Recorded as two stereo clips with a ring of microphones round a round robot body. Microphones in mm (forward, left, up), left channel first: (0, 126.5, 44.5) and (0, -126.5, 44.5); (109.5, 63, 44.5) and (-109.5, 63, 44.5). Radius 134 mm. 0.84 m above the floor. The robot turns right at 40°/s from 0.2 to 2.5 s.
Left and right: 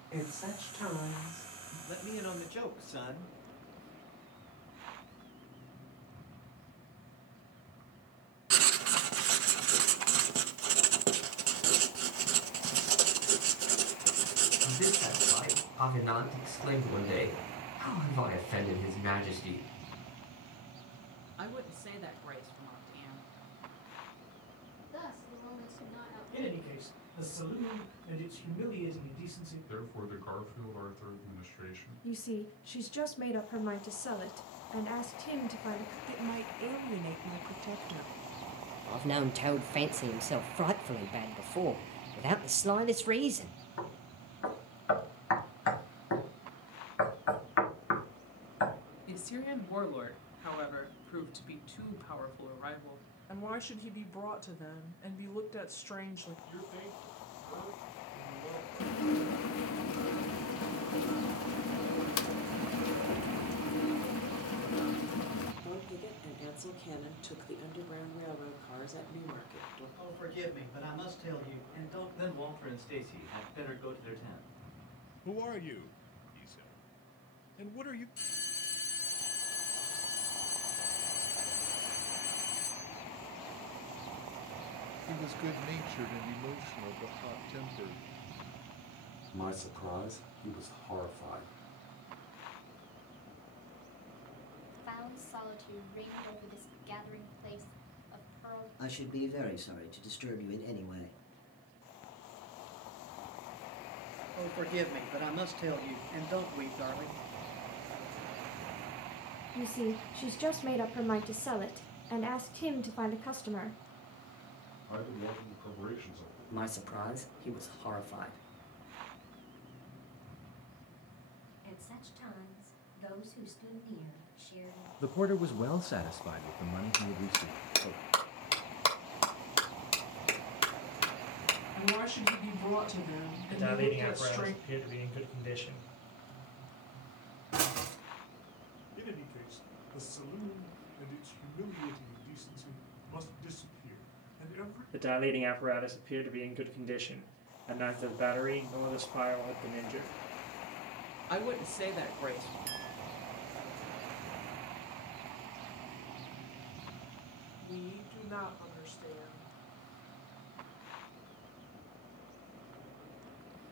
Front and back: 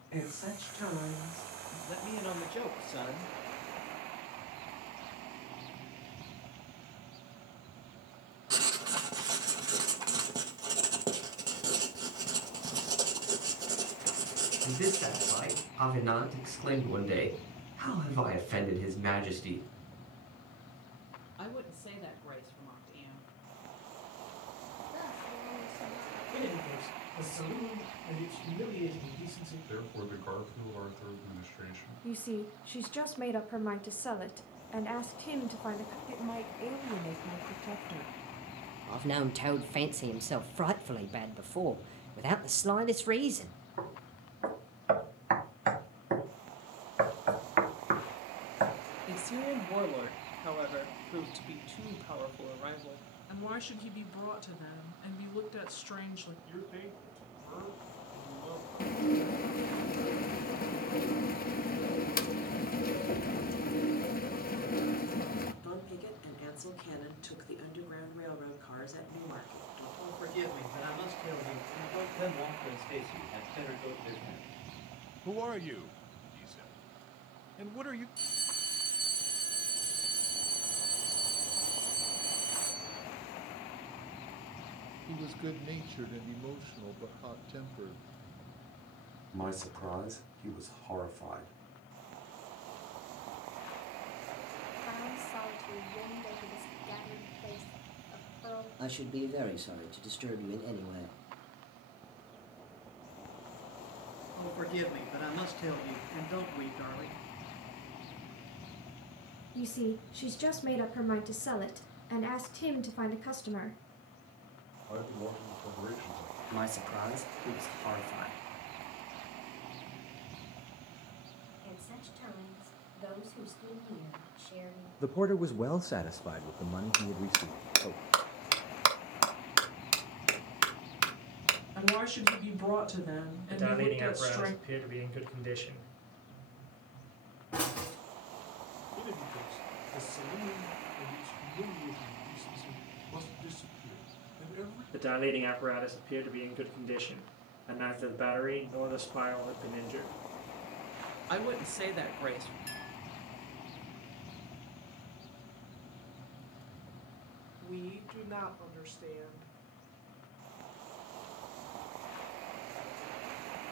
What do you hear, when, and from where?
0.1 s a woman speaking: 5° right, 3 m; by 1.8 s 55° left, 3 m
1.9 s a man speaking: 45° left, 2.0 m; by 3.3 s 70° left, 2.0 m
8.5 s writing: 110° right, 0.6 m
14.6 s a man speaking: 135° left, 4.5 m
21.4 s a woman speaking: 60° right, 1.0 m
24.9 s a woman speaking: 130° left, 2.5 m
26.3 s a man speaking: 120° left, 6 m
29.7 s a man speaking: 120° left, 5.5 m
32.0 s a woman speaking: 80° left, 1.4 m
36.1 s a woman speaking: 100° right, 0.8 m
38.9 s a man speaking: 140° right, 0.7 m
43.8 s knocking: 125° left, 1.6 m
49.1 s a woman speaking: 115° left, 1.2 m
53.3 s a woman speaking: 10° left, 1.0 m
56.5 s a man speaking: 95° left, 5 m
58.8 s dishes clattering: 55° left, 0.7 m
65.6 s a woman speaking: 20° left, 1.7 m
70.0 s a man speaking: 115° left, 6 m
72.2 s a man speaking: 125° left, 5.5 m
75.2 s a man speaking: 95° left, 0.6 m
78.2 s a bell: 110° left, 3.5 m
85.1 s a man speaking: 120° right, 0.6 m
89.3 s a man speaking: 100° left, 6 m
94.7 s a woman speaking: 75° left, 1.9 m
98.8 s a man speaking: 110° left, 1.9 m
104.4 s a man speaking: 35° right, 1.3 m
109.5 s a woman speaking: 10° left, 1.2 m
114.9 s a man speaking: 125° left, 5.5 m
116.5 s a man speaking: 145° left, 1.7 m
121.6 s a woman speaking: 115° left, 4 m
125.0 s a man speaking: 75° left, 0.5 m
126.9 s a clap: 160° left, 1.3 m
131.8 s a woman speaking: 105° left, 6 m
133.5 s a man speaking: 140° left, 3.5 m
136.3 s a pop: 85° right, 1.3 m
139.0 s a man speaking: 110° left, 3 m
144.9 s a man speaking: 145° right, 1.4 m
151.3 s a woman speaking: 145° left, 1.3 m
152.7 s a clink: 100° right, 2.0 m
157.6 s a woman speaking: 130° left, 2.5 m